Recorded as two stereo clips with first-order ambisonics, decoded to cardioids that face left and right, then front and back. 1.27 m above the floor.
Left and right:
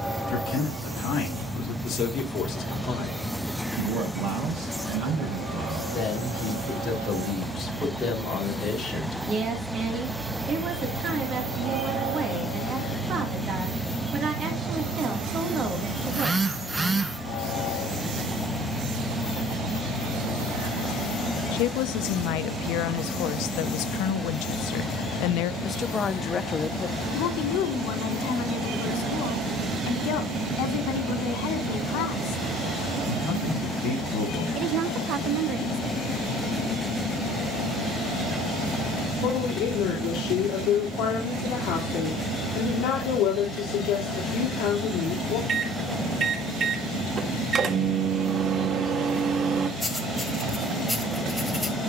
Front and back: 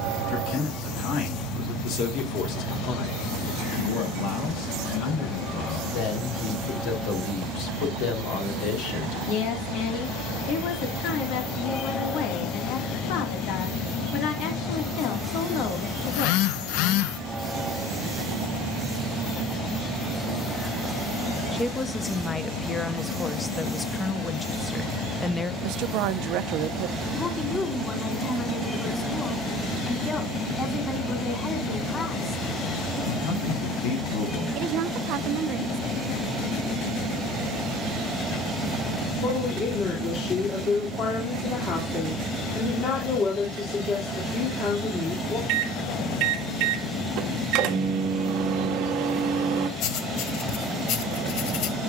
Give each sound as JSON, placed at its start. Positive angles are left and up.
{"t": 0.3, "sound": "a man speaking", "azimuth_deg": 35, "distance_m": 8.0}
{"t": 1.8, "sound": "a man speaking", "azimuth_deg": 30, "distance_m": 3.0}
{"t": 3.8, "sound": "a man speaking", "azimuth_deg": -40, "distance_m": 5.0}
{"t": 5.9, "sound": "a man speaking", "azimuth_deg": 15, "distance_m": 4.0}
{"t": 9.3, "sound": "a woman speaking", "azimuth_deg": -30, "distance_m": 1.9}
{"t": 16.1, "sound": "a phone buzzing", "azimuth_deg": -10, "distance_m": 0.8}
{"t": 21.5, "sound": "a woman speaking", "azimuth_deg": 80, "distance_m": 0.8}
{"t": 25.6, "sound": "a woman speaking", "azimuth_deg": 155, "distance_m": 0.8}
{"t": 27.1, "sound": "a woman speaking", "azimuth_deg": 70, "distance_m": 3.0}
{"t": 33.0, "sound": "a man speaking", "azimuth_deg": 25, "distance_m": 8.0}
{"t": 34.5, "sound": "a woman speaking", "azimuth_deg": -140, "distance_m": 0.9}
{"t": 39.2, "sound": "a woman speaking", "azimuth_deg": 55, "distance_m": 3.0}
{"t": 45.5, "sound": "a microwave", "azimuth_deg": -150, "distance_m": 1.6}
{"t": 49.8, "sound": "writing", "azimuth_deg": 0, "distance_m": 1.8}